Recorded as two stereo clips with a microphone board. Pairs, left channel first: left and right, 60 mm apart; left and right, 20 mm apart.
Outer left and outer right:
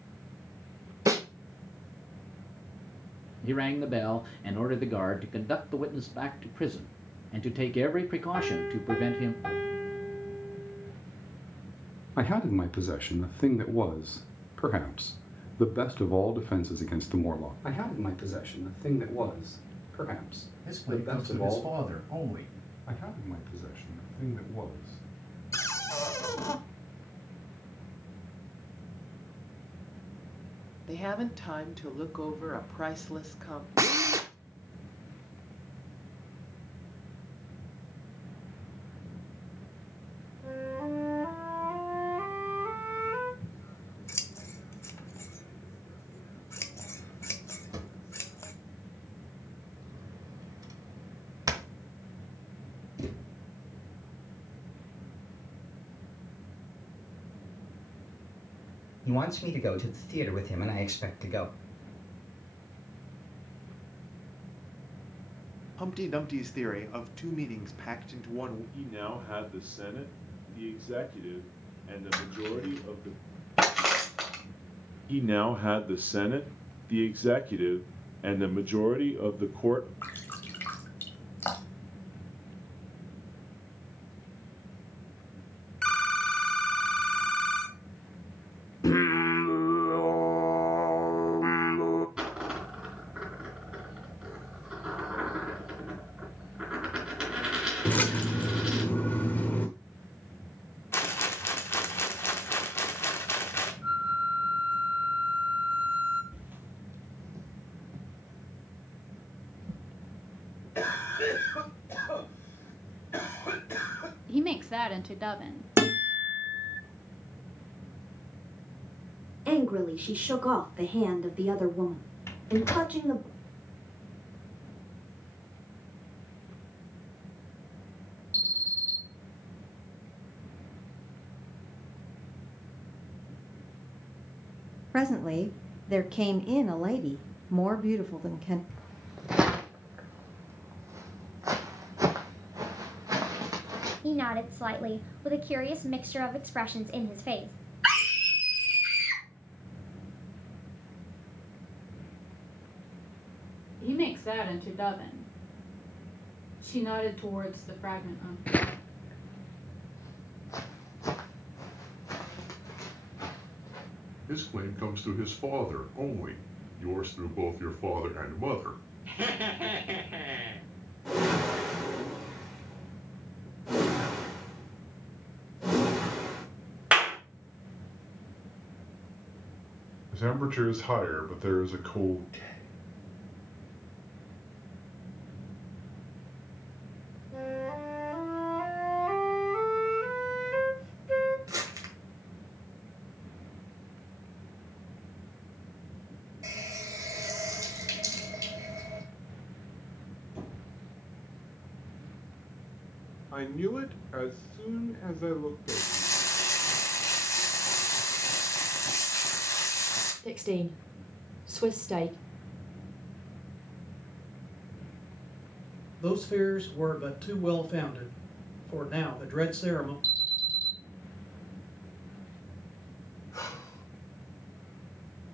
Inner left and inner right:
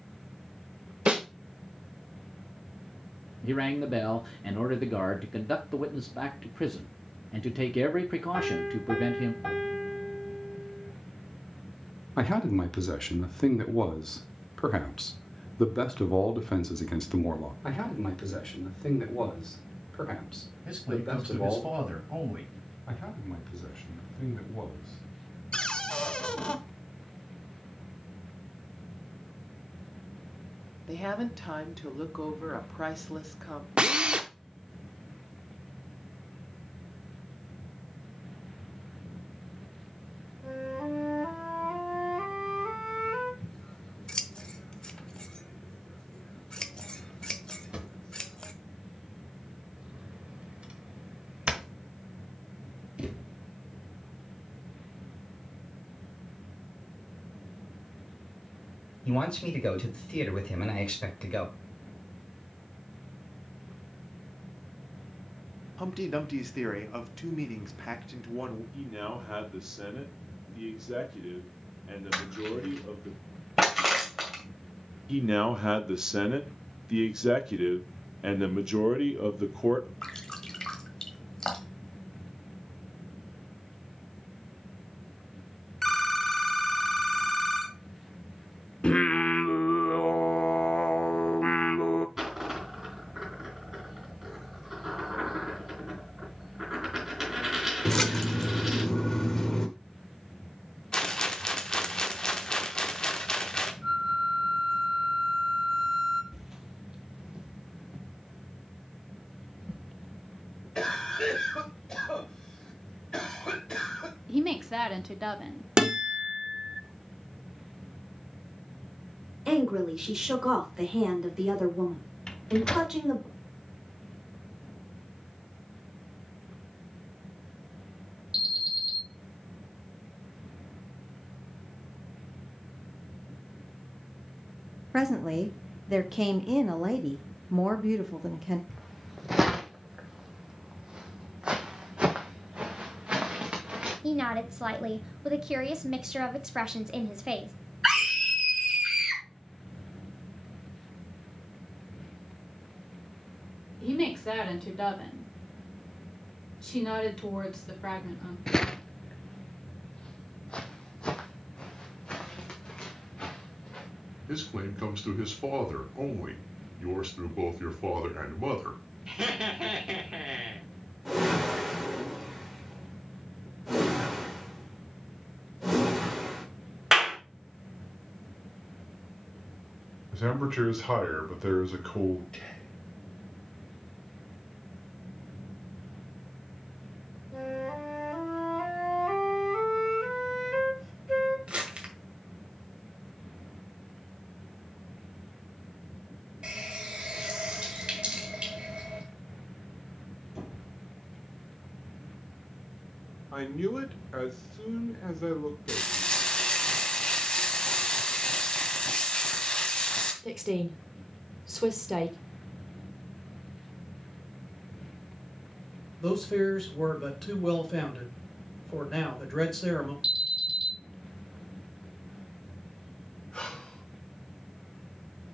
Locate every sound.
1.1 s a snare drum: 65° right (ahead or behind), 1.9 m
3.4 s a man speaking: 10° left (ahead or behind), 0.8 m
8.3 s a piano: 10° right (ahead or behind), 3 m
12.2 s a man speaking: 25° left (ahead or behind), 1.0 m
17.6 s a man speaking: 35° left (ahead or behind), 2.5 m
20.6 s a man speaking: 65° right (ahead or behind), 2.5 m
22.9 s a man speaking: 25° left (ahead or behind), 3 m
25.5 s a cupboard door: 55° left (ahead or behind), 0.7 m
30.9 s a woman speaking: 5° left (ahead or behind), 0.9 m
33.8 s a drill: 60° right (ahead or behind), 0.7 m
40.4 s a flute: 30° right (ahead or behind), 0.8 m
43.4 s scissors: 45° left (ahead or behind), 0.7 m
47.7 s a drawer: 75° right (ahead or behind), 1.0 m
53.0 s a thud: 80° right, 2 m
59.0 s a man speaking: 65° left (ahead or behind), 2.5 m
65.8 s a man speaking: 5° left (ahead or behind), 0.9 m
68.7 s a man speaking: 25° right (ahead or behind), 1.3 m
72.1 s crushing: 5° right (ahead or behind), 2.5 m
75.1 s a man speaking: 30° right (ahead or behind), 0.7 m
80.0 s dripping: 35° left (ahead or behind), 1.3 m
85.8 s a phone ringing: 15° left (ahead or behind), 0.8 m
88.8 s singing: 70° left (ahead or behind), 0.6 m
92.2 s a dropped coin: 10° right (ahead or behind), 4 m
97.8 s a splash: 25° left (ahead or behind), 1.0 m
100.9 s a rattle: 45° left (ahead or behind), 1.0 m
103.8 s a flute: 20° right (ahead or behind), 1.0 m
106.3 s footsteps: 20° right (ahead or behind), 0.6 m; by 109.9 s 75° right (ahead or behind), 2.5 m
110.8 s a cough: 40° left (ahead or behind), 2 m
114.3 s a woman speaking: 15° right (ahead or behind), 0.7 m
115.8 s a guitar: 40° right (ahead or behind), 1.5 m
119.5 s a woman speaking: 25° right (ahead or behind), 1.9 m
122.3 s a microwave: 50° left (ahead or behind), 0.8 m
128.3 s an alarm: 40° right (ahead or behind), 3 m
134.9 s a woman speaking: 10° right (ahead or behind), 0.6 m
138.7 s footsteps: 5° left (ahead or behind), 1.4 m; by 143.9 s 75° right (ahead or behind), 2.5 m
144.0 s a woman speaking: 30° right (ahead or behind), 0.9 m
147.8 s a scream: 5° right (ahead or behind), 3 m
153.8 s a woman speaking: 35° left (ahead or behind), 2.5 m
158.5 s footsteps: 20° left (ahead or behind), 0.5 m; by 163.9 s 60° left (ahead or behind), 3 m
164.3 s a man speaking: 35° right (ahead or behind), 1.8 m
169.1 s laughter: 30° right (ahead or behind), 1.8 m
171.1 s a whoosh: centre (ahead or behind), 2 m
176.9 s a clap: 20° right (ahead or behind), 2.5 m
180.1 s a man speaking: 15° right (ahead or behind), 2 m
182.3 s whispering: 40° left (ahead or behind), 2.5 m
187.3 s a flute: 10° right (ahead or behind), 1.0 m
191.5 s crumpling: 75° right (ahead or behind), 1.9 m
196.4 s a running tap: 70° right (ahead or behind), 2 m
200.3 s a squeak: 20° right (ahead or behind), 3.5 m
203.3 s a man speaking: 20° left (ahead or behind), 1.3 m
205.7 s frying: 60° left (ahead or behind), 1.3 m
210.2 s a woman speaking: 15° right (ahead or behind), 1.4 m
216.0 s a man speaking: 15° left (ahead or behind), 2.5 m
220.0 s an alarm: 50° right (ahead or behind), 3 m
223.3 s breathing: 65° left (ahead or behind), 2.5 m